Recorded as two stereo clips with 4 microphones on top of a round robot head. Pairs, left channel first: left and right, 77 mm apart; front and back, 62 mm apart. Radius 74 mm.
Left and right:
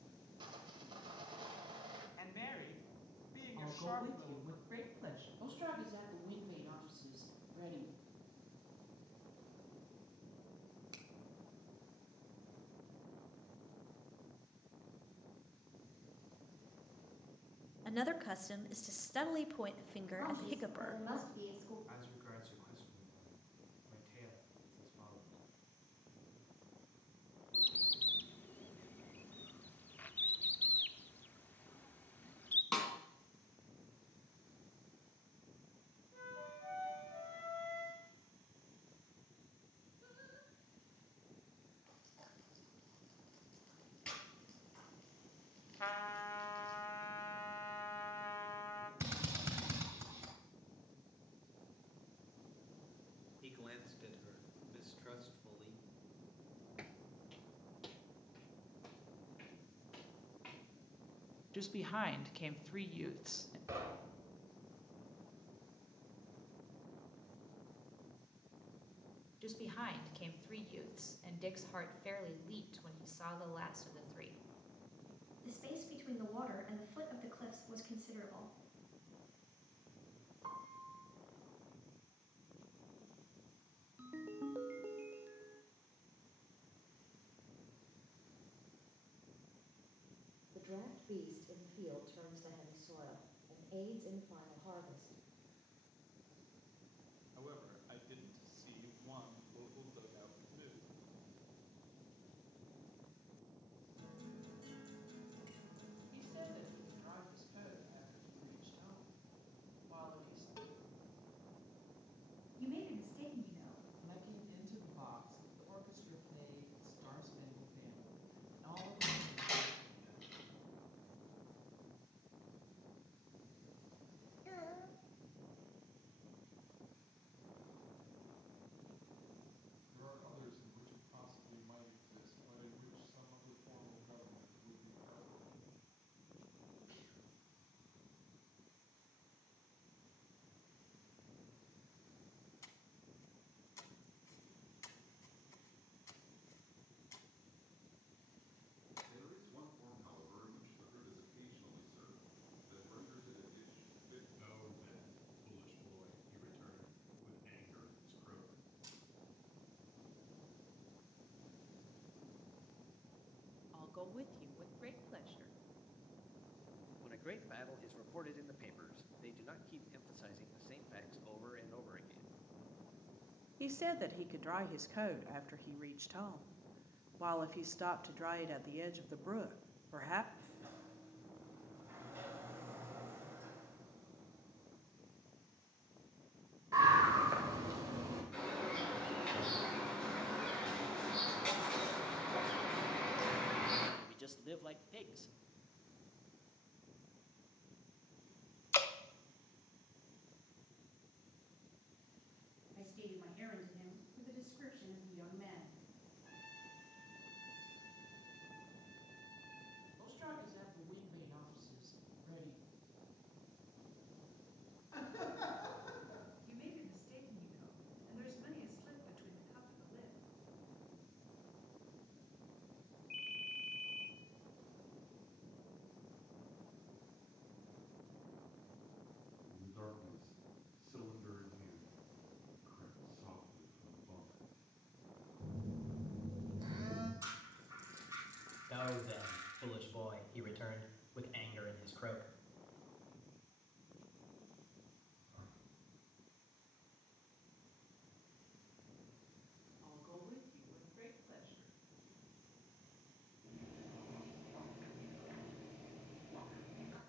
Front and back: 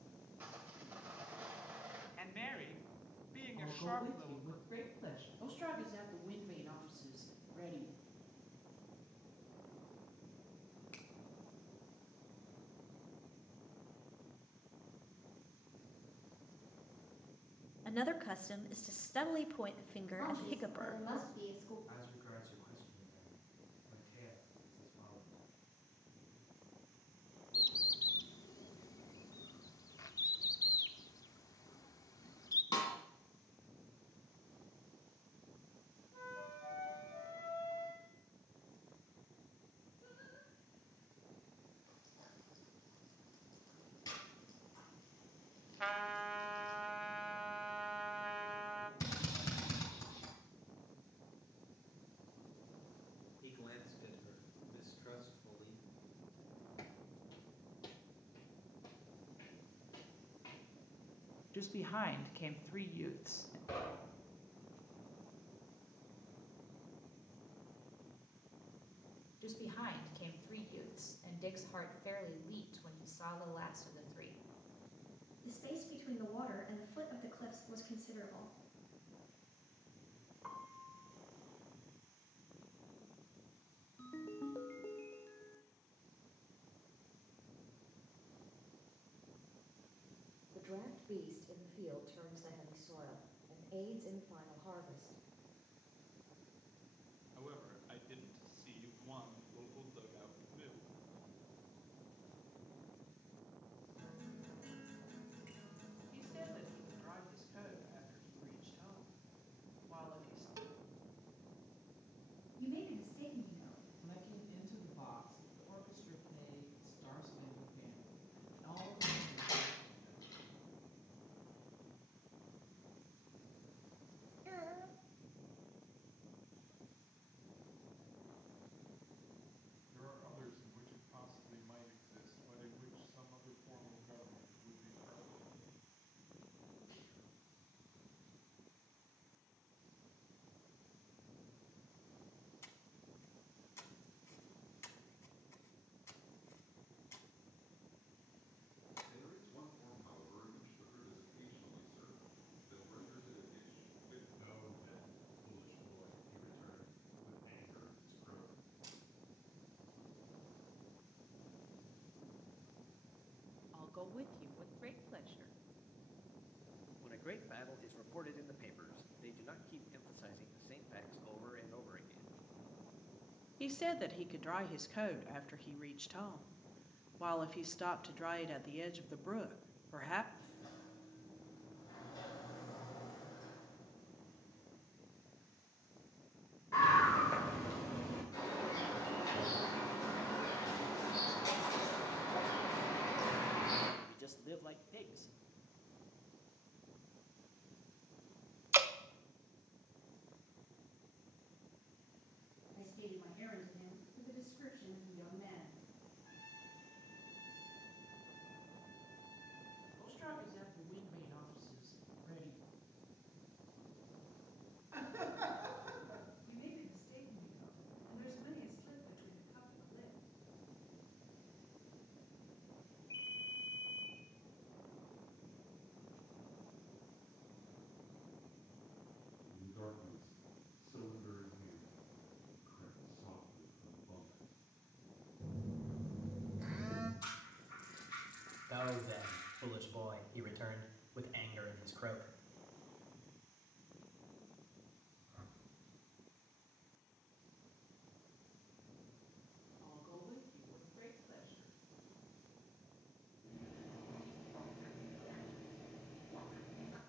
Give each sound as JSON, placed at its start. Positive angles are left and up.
{"t": 0.4, "sound": "sawing", "azimuth_deg": -115, "distance_m": 1.6}
{"t": 2.2, "sound": "a woman speaking", "azimuth_deg": 65, "distance_m": 1.7}
{"t": 3.6, "sound": "a woman speaking", "azimuth_deg": -35, "distance_m": 4.0}
{"t": 5.4, "sound": "a man speaking", "azimuth_deg": -90, "distance_m": 3.0}
{"t": 10.9, "sound": "a finger snap", "azimuth_deg": -65, "distance_m": 1.3}
{"t": 17.9, "sound": "a woman speaking", "azimuth_deg": 0, "distance_m": 1.0}
{"t": 20.2, "sound": "a woman speaking", "azimuth_deg": -30, "distance_m": 4.5}
{"t": 21.9, "sound": "a man speaking", "azimuth_deg": -5, "distance_m": 5.0}
{"t": 27.5, "sound": "a bird", "azimuth_deg": 25, "distance_m": 0.5}
{"t": 32.7, "sound": "a snare drum", "azimuth_deg": 5, "distance_m": 2.5}
{"t": 36.1, "sound": "a flute", "azimuth_deg": 10, "distance_m": 4.5}
{"t": 40.0, "sound": "singing", "azimuth_deg": -40, "distance_m": 4.0}
{"t": 41.9, "sound": "frying", "azimuth_deg": 10, "distance_m": 5.5}
{"t": 45.8, "sound": "a trumpet", "azimuth_deg": 100, "distance_m": 1.3}
{"t": 49.0, "sound": "a drill", "azimuth_deg": -35, "distance_m": 2.5}
{"t": 53.4, "sound": "a man speaking", "azimuth_deg": -5, "distance_m": 2.0}
{"t": 56.8, "sound": "footsteps", "azimuth_deg": -20, "distance_m": 0.6}
{"t": 61.5, "sound": "a woman speaking", "azimuth_deg": 10, "distance_m": 0.9}
{"t": 63.7, "sound": "knocking", "azimuth_deg": -40, "distance_m": 2.0}
{"t": 69.4, "sound": "a woman speaking", "azimuth_deg": 10, "distance_m": 2.0}
{"t": 75.4, "sound": "a woman speaking", "azimuth_deg": -15, "distance_m": 4.5}
{"t": 80.4, "sound": "a piano", "azimuth_deg": -95, "distance_m": 1.4}
{"t": 84.0, "sound": "a ringtone", "azimuth_deg": -35, "distance_m": 0.6}
{"t": 90.5, "sound": "a woman speaking", "azimuth_deg": -120, "distance_m": 1.7}
{"t": 97.3, "sound": "a man speaking", "azimuth_deg": -115, "distance_m": 1.7}
{"t": 104.0, "sound": "a guitar", "azimuth_deg": -115, "distance_m": 3.0}
{"t": 106.1, "sound": "a woman speaking", "azimuth_deg": -100, "distance_m": 3.0}
{"t": 110.6, "sound": "a cowbell", "azimuth_deg": 150, "distance_m": 0.7}
{"t": 112.6, "sound": "a woman speaking", "azimuth_deg": -25, "distance_m": 5.0}
{"t": 114.0, "sound": "a woman speaking", "azimuth_deg": -35, "distance_m": 4.5}
{"t": 118.8, "sound": "a door slam", "azimuth_deg": 5, "distance_m": 7.5}
{"t": 124.5, "sound": "a child speaking", "azimuth_deg": 140, "distance_m": 1.1}
{"t": 129.9, "sound": "a man speaking", "azimuth_deg": -110, "distance_m": 3.0}
{"t": 136.9, "sound": "whispering", "azimuth_deg": -20, "distance_m": 8.0}
{"t": 142.6, "sound": "breathing", "azimuth_deg": 40, "distance_m": 0.9}
{"t": 149.1, "sound": "a man speaking", "azimuth_deg": -40, "distance_m": 4.5}
{"t": 154.4, "sound": "a man speaking", "azimuth_deg": 0, "distance_m": 6.0}
{"t": 158.8, "sound": "a camera shutter", "azimuth_deg": -140, "distance_m": 1.4}
{"t": 163.7, "sound": "a woman speaking", "azimuth_deg": -155, "distance_m": 0.8}
{"t": 167.0, "sound": "a man speaking", "azimuth_deg": 30, "distance_m": 1.0}
{"t": 173.6, "sound": "a woman speaking", "azimuth_deg": -75, "distance_m": 0.7}
{"t": 180.3, "sound": "a sliding door", "azimuth_deg": -30, "distance_m": 1.3}
{"t": 186.7, "sound": "a scream", "azimuth_deg": -45, "distance_m": 2.5}
{"t": 188.3, "sound": "a bird", "azimuth_deg": 10, "distance_m": 7.0}
{"t": 194.0, "sound": "a man speaking", "azimuth_deg": 10, "distance_m": 1.1}
{"t": 198.7, "sound": "dripping", "azimuth_deg": 145, "distance_m": 0.8}
{"t": 202.8, "sound": "a woman speaking", "azimuth_deg": -15, "distance_m": 5.5}
{"t": 206.2, "sound": "a trumpet", "azimuth_deg": 20, "distance_m": 2.5}
{"t": 210.0, "sound": "a man speaking", "azimuth_deg": -60, "distance_m": 4.0}
{"t": 214.9, "sound": "laughter", "azimuth_deg": 140, "distance_m": 2.0}
{"t": 216.4, "sound": "a woman speaking", "azimuth_deg": 0, "distance_m": 7.5}
{"t": 223.1, "sound": "a ringtone", "azimuth_deg": 0, "distance_m": 1.7}
{"t": 229.5, "sound": "a man speaking", "azimuth_deg": 0, "distance_m": 5.5}
{"t": 235.4, "sound": "a phone buzzing", "azimuth_deg": -105, "distance_m": 1.9}
{"t": 237.2, "sound": "a rattle", "azimuth_deg": -40, "distance_m": 3.5}
{"t": 238.7, "sound": "a man speaking", "azimuth_deg": 160, "distance_m": 1.8}
{"t": 245.3, "sound": "a whoosh", "azimuth_deg": -110, "distance_m": 2.5}
{"t": 249.8, "sound": "a woman speaking", "azimuth_deg": -30, "distance_m": 6.0}
{"t": 253.4, "sound": "boiling", "azimuth_deg": -15, "distance_m": 8.0}